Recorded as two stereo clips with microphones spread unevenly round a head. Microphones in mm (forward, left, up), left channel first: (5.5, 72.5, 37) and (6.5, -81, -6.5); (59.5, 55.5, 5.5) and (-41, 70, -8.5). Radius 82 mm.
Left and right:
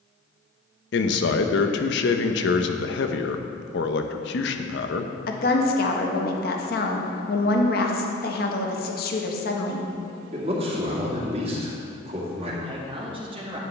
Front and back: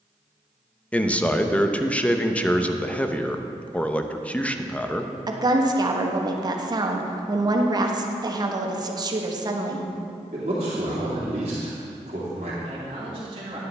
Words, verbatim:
Inside, there are two shaving chairs of the heavier, or electrocution pattern. A gun scabbard will make that sound when one grasps the handle of a six-shooter suddenly. It looks loud, at least, quote Mike. I know, just turn around.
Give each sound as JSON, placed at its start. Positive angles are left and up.
{"t": 0.9, "sound": "a man speaking", "azimuth_deg": 70, "distance_m": 0.8}
{"t": 5.3, "sound": "a woman speaking", "azimuth_deg": 125, "distance_m": 1.2}
{"t": 10.3, "sound": "a man speaking", "azimuth_deg": -140, "distance_m": 2.0}
{"t": 12.6, "sound": "a man speaking", "azimuth_deg": -140, "distance_m": 2.0}